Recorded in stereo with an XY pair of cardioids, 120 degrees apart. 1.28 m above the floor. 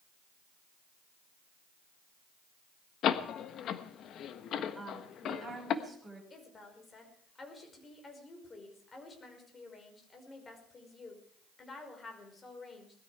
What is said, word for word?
Uh, we are Miss Squirt. Isabel, he said, I wish it to be as you please. I wish manners to be arranged as may best please you, and I will have them so arranged.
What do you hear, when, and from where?
3.0 s a door slam: 60° left, 1.3 m
4.8 s a woman speaking: 5° right, 8.5 m
6.3 s a woman speaking: 30° left, 5 m